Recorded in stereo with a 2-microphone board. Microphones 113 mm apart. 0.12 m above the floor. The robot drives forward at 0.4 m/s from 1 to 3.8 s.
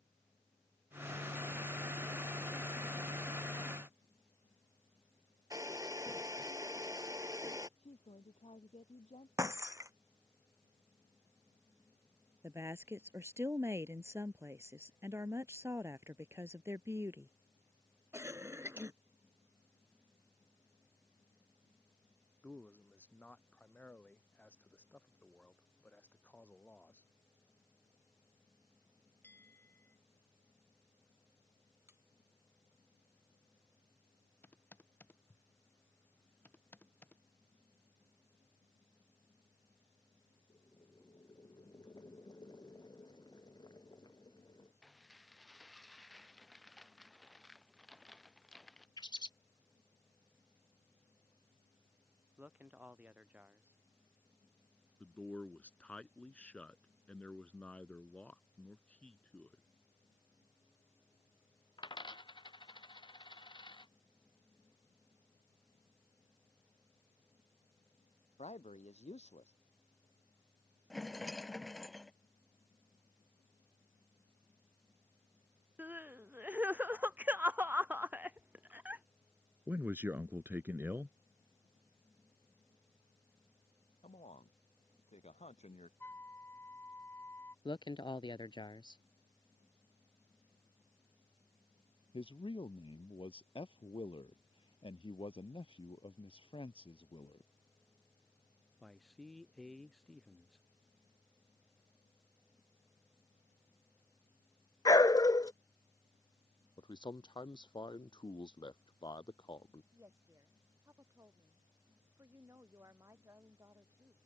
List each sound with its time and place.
5.5 s a hair dryer: 30° right (ahead or behind)
7.8 s a woman speaking: 65° left (ahead or behind)
9.4 s breaking glass: 25° right (ahead or behind)
12.4 s a woman speaking: 25° right (ahead or behind)
18.1 s a cough: 25° right (ahead or behind)
22.4 s a man speaking: 15° left (ahead or behind)
29.2 s a bell: 20° left (ahead or behind)
31.9 s cutlery clinking: 20° right (ahead or behind)
34.4 s typing on a keyboard: 15° left (ahead or behind)
40.5 s boiling: 35° left (ahead or behind)
44.8 s dishes clattering: 5° left (ahead or behind)
49.0 s a bird: 40° left (ahead or behind)
52.4 s a man speaking: 10° right (ahead or behind)
55.0 s a man speaking: 10° left (ahead or behind)
61.8 s a dropped coin: 40° left (ahead or behind)
68.4 s a man speaking: 75° left (ahead or behind)
70.9 s a rattle: 5° left (ahead or behind)
75.8 s crying: 15° right (ahead or behind)
79.7 s a man speaking: 15° right (ahead or behind)
84.0 s a man speaking: 75° left (ahead or behind)
86.0 s a flute: 20° left (ahead or behind)
87.7 s a man speaking: 45° left (ahead or behind)
92.1 s a man speaking: 50° left (ahead or behind)
98.8 s a man speaking: 5° left (ahead or behind)
104.8 s a dog barking: 35° left (ahead or behind)
106.8 s a man speaking: 40° left (ahead or behind)
109.9 s a woman speaking: 25° right (ahead or behind)